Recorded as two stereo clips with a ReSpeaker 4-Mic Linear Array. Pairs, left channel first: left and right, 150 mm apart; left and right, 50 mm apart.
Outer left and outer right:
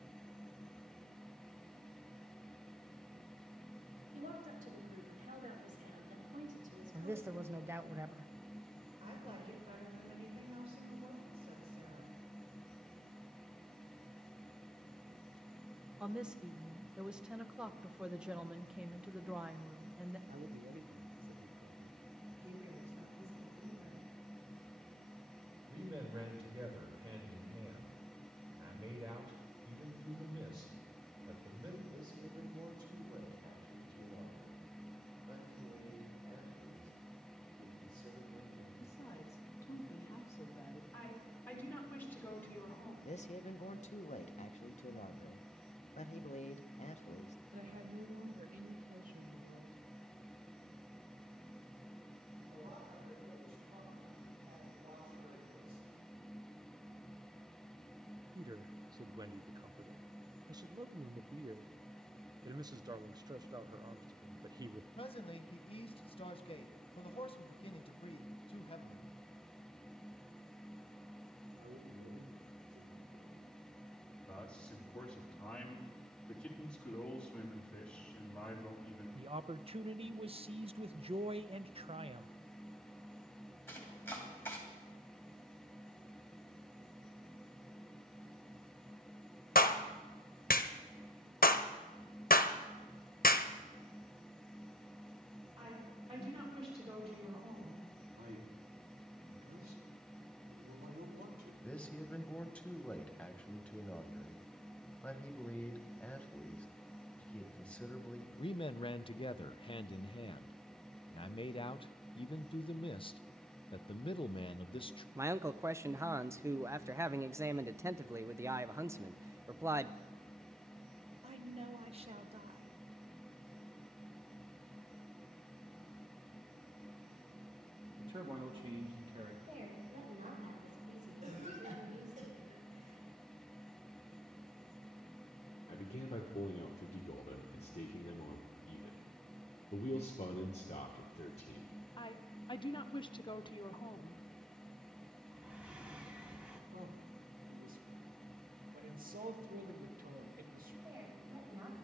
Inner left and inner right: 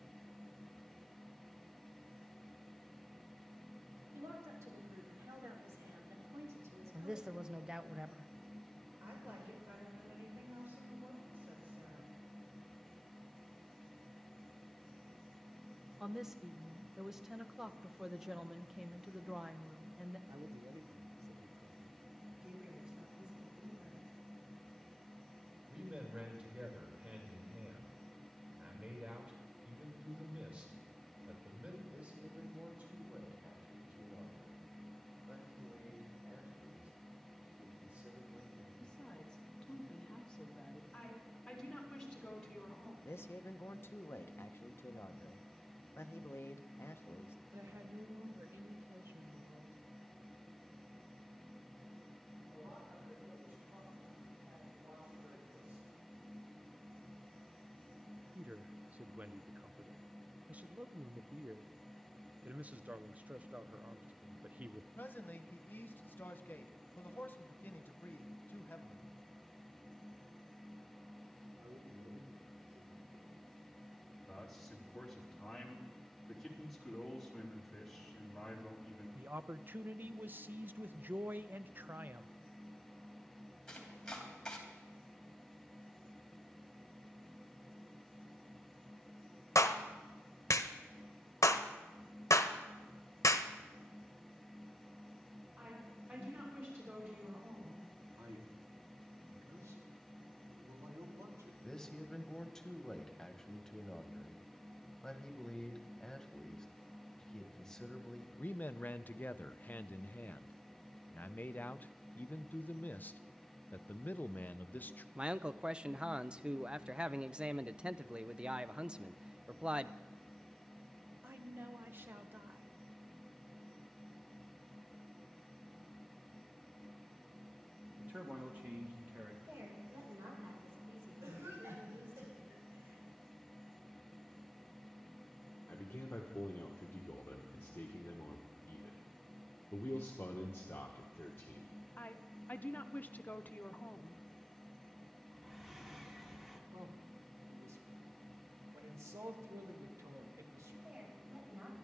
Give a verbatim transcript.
Of this, there was no doubt whatever. I'd like it better than anything else in the world, said Slim. On this evening, it was ten o'clock before the gentlemen came into the drawing room, and then... I will be everything, said Macbeth. He really thought this would be right. Three men ran together, hand in hand. I made out, even through the mist, that the Memphis had been more two-way after the water. Practically every would consider what they... Besides, tell me how so bad it... I, I do not wish to go to your home. This he had been born too late, actually, to larger. But he believed, afterwards, that it had no longer any pleasure in the world. A lot of it was probably at Roxbury Place. Peter, said Wendy to comfort him, I should love you in the beard. And Missus Darling stretched out her arms to him, but he would... Presently he eased Star's gait, for the horse was beginning to breathe too heavily. I will be waiting for you. Thus, in course of time, the kittens could all swim and fish and ride on even... The opportunity was seized with joy and triumph. I do not wish to go to your home. I... Yes? Well, I don't want to. This he had been born too late, actually, to inaugurate. But he believed, at least, he had considerably... Three men ran together, hand in hand. And I made out, even through the mist, that the middleman of this... Tr- My uncle questioned Hans, who, after having examined attentively with the eye of a huntsman, replied, I know I shall die. Turbine will change and carry. There, let me not have this piece of I began by pulling out fifty gulden and staking them on even. The wheel spun and stopped at thirteen. I, I do not wish to go to your home. Oh, he whispered. But in so thrilling a tone, it was... There, let me not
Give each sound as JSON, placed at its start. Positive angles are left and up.
{"t": 4.1, "sound": "a woman speaking", "side_deg": -65, "distance_m": 3.5}
{"t": 6.9, "sound": "a man speaking", "side_deg": -15, "distance_m": 0.9}
{"t": 9.0, "sound": "a woman speaking", "side_deg": -45, "distance_m": 6.0}
{"t": 16.0, "sound": "a woman speaking", "side_deg": -5, "distance_m": 0.9}
{"t": 20.3, "sound": "a man speaking", "side_deg": -70, "distance_m": 1.0}
{"t": 22.4, "sound": "a woman speaking", "side_deg": -20, "distance_m": 7.0}
{"t": 25.7, "sound": "a man speaking", "side_deg": -35, "distance_m": 6.0}
{"t": 31.9, "sound": "a man speaking", "side_deg": -30, "distance_m": 4.0}
{"t": 38.8, "sound": "a woman speaking", "side_deg": 20, "distance_m": 1.9}
{"t": 40.9, "sound": "a woman speaking", "side_deg": 15, "distance_m": 4.0}
{"t": 43.0, "sound": "a man speaking", "side_deg": 50, "distance_m": 0.7}
{"t": 47.5, "sound": "a woman speaking", "side_deg": -60, "distance_m": 1.7}
{"t": 52.5, "sound": "a man speaking", "side_deg": -35, "distance_m": 9.5}
{"t": 58.4, "sound": "a man speaking", "side_deg": -30, "distance_m": 0.5}
{"t": 65.0, "sound": "a man speaking", "side_deg": 40, "distance_m": 1.0}
{"t": 71.6, "sound": "a man speaking", "side_deg": -85, "distance_m": 4.5}
{"t": 74.2, "sound": "a man speaking", "side_deg": 5, "distance_m": 3.0}
{"t": 79.2, "sound": "a man speaking", "side_deg": -40, "distance_m": 0.6}
{"t": 83.7, "sound": "chopping", "side_deg": 15, "distance_m": 3.0}
{"t": 89.5, "sound": "a clap", "side_deg": 80, "distance_m": 0.9}
{"t": 95.6, "sound": "a woman speaking", "side_deg": -40, "distance_m": 6.5}
{"t": 98.2, "sound": "a man speaking", "side_deg": -80, "distance_m": 3.5}
{"t": 101.6, "sound": "a man speaking", "side_deg": 10, "distance_m": 1.4}
{"t": 108.4, "sound": "a man speaking", "side_deg": 35, "distance_m": 0.6}
{"t": 115.2, "sound": "a man speaking", "side_deg": -20, "distance_m": 0.5}
{"t": 121.2, "sound": "a woman speaking", "side_deg": -45, "distance_m": 1.1}
{"t": 128.0, "sound": "a man speaking", "side_deg": -35, "distance_m": 1.5}
{"t": 129.4, "sound": "a woman speaking", "side_deg": -60, "distance_m": 5.5}
{"t": 131.2, "sound": "a cough", "side_deg": -55, "distance_m": 8.0}
{"t": 135.7, "sound": "a man speaking", "side_deg": 45, "distance_m": 1.3}
{"t": 142.0, "sound": "a woman speaking", "side_deg": 35, "distance_m": 0.8}
{"t": 145.3, "sound": "breathing", "side_deg": -10, "distance_m": 1.3}
{"t": 146.7, "sound": "a man speaking", "side_deg": -70, "distance_m": 2.0}
{"t": 150.8, "sound": "a woman speaking", "side_deg": -30, "distance_m": 6.0}